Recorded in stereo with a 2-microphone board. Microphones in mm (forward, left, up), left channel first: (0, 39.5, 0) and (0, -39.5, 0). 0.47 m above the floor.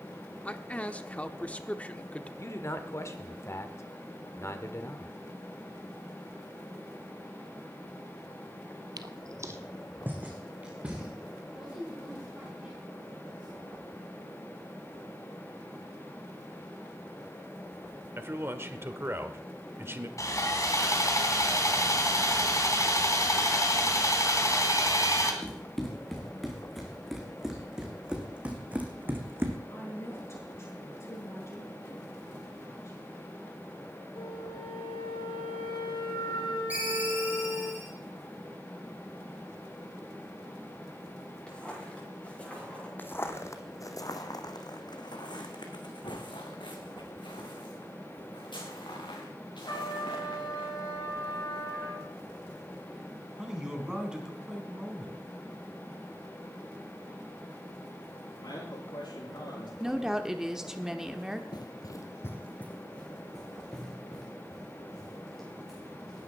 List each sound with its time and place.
0.5 s a man speaking: 20° left (ahead or behind), 0.8 m
2.4 s a man speaking: 40° left (ahead or behind), 1.4 m
9.0 s footsteps: 60° right (ahead or behind), 0.8 m; by 11.1 s 15° right (ahead or behind), 3.5 m
11.5 s a woman speaking: 15° right (ahead or behind), 2.5 m
18.2 s a man speaking: 30° right (ahead or behind), 1.3 m
20.2 s sawing: 45° left (ahead or behind), 2 m
25.4 s running footsteps: 10° left (ahead or behind), 3.5 m; by 29.6 s 30° right (ahead or behind), 2 m
29.7 s a woman speaking: 35° left (ahead or behind), 6 m
34.1 s a flute: 80° left, 3.5 m
36.7 s a ringtone: 20° right (ahead or behind), 7 m
41.5 s footsteps: 15° left (ahead or behind), 9.5 m
43.0 s footsteps: 25° left (ahead or behind), 1.5 m; by 50.7 s 75° left (ahead or behind), 5.5 m
49.7 s a trumpet: 75° left (ahead or behind), 6 m
53.4 s a man speaking: 10° right (ahead or behind), 3.5 m
58.4 s a man speaking: 70° left (ahead or behind), 7.5 m
59.8 s a woman speaking: 5° right (ahead or behind), 0.8 m
61.5 s running footsteps: 65° left (ahead or behind), 0.9 m; by 66.2 s centre (ahead or behind), 7.5 m